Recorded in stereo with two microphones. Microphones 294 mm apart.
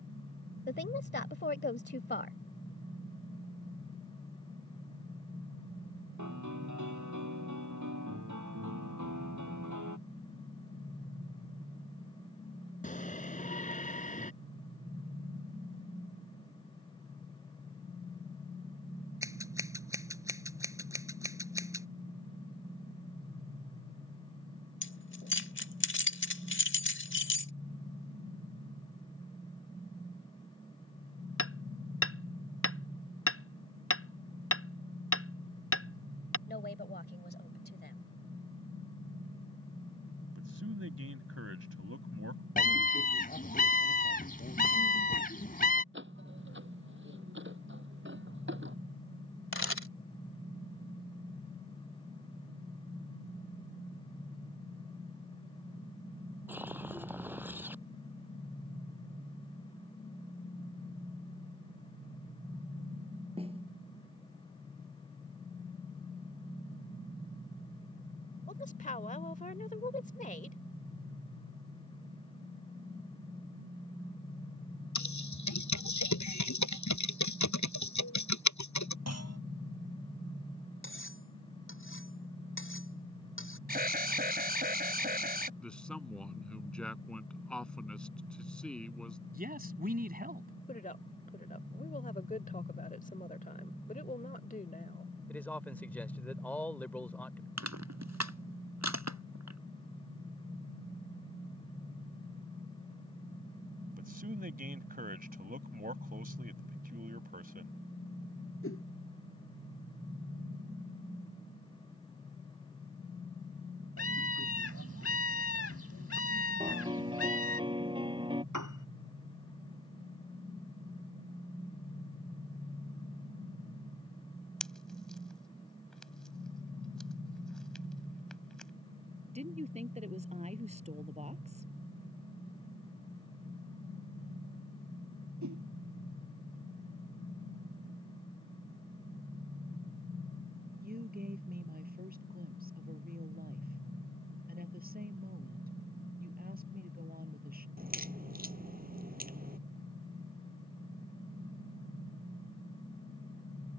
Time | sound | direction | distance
0.7 | a woman speaking | 35° left (ahead or behind) | ?
6.2 | a piano | 80° right | ?
12.8 | a shout | 25° left (ahead or behind) | ?
19.2 | scissors | 10° right (ahead or behind) | ?
24.8 | keys jangling | 40° left (ahead or behind) | ?
31.4 | hammering | 45° left (ahead or behind) | ?
36.5 | a woman speaking | 35° left (ahead or behind) | ?
40.4 | a man speaking | 55° right (ahead or behind) | ?
42.6 | a scream | 30° left (ahead or behind) | ?
45.9 | a door slam | 40° right (ahead or behind) | ?
49.5 | a camera shutter | 45° left (ahead or behind) | ?
56.5 | a whoosh | 5° right (ahead or behind) | ?
63.4 | a snare drum | 20° right (ahead or behind) | ?
68.5 | a woman speaking | 25° left (ahead or behind) | ?
75.0 | typing on a keyboard | 70° left (ahead or behind) | ?
79.1 | a clunk | 60° right (ahead or behind) | ?
80.8 | cutlery clinking | 45° left (ahead or behind) | ?
83.7 | an alarm | 30° right (ahead or behind) | ?
85.6 | a man speaking | 5° left (ahead or behind) | ?
89.3 | a man speaking | 30° right (ahead or behind) | ?
90.7 | a woman speaking | 25° left (ahead or behind) | ?
95.3 | a man speaking | 5° left (ahead or behind) | ?
97.6 | crushing | 65° right (ahead or behind) | ?
104.0 | a man speaking | 30° right (ahead or behind) | ?
108.6 | a whoosh | 45° left (ahead or behind) | ?
114.0 | a scream | 55° left (ahead or behind) | ?
116.6 | a piano | 15° right (ahead or behind) | ?
118.5 | a piano | 80° right | ?
124.6 | a pop | centre (ahead or behind) | ?
129.3 | a woman speaking | 20° right (ahead or behind) | ?
135.4 | a whoosh | 80° right | ?
140.8 | a woman speaking | 30° right (ahead or behind) | ?
147.8 | a crack | 30° right (ahead or behind) | ?